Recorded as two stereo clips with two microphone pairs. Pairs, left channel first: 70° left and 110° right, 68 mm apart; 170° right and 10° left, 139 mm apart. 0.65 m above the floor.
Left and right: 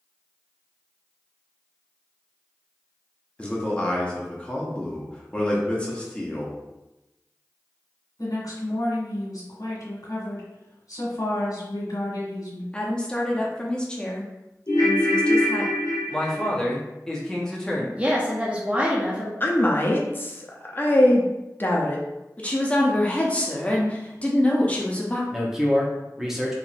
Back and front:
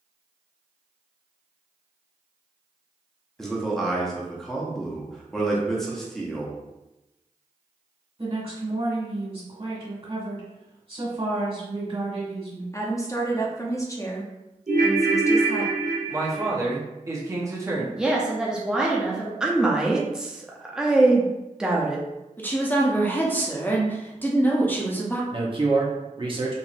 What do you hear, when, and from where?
3.4 s a man speaking: 105° left, 0.8 m
8.2 s a woman speaking: 55° left, 1.8 m
12.7 s a woman speaking: 135° left, 0.6 m
14.7 s a ringtone: 40° left, 1.2 m
16.1 s a man speaking: 5° left, 0.9 m
17.9 s a woman speaking: 65° right, 0.7 m
19.4 s a woman speaking: 85° left, 0.6 m
22.4 s a woman speaking: 120° left, 0.7 m
25.3 s a man speaking: 25° right, 0.9 m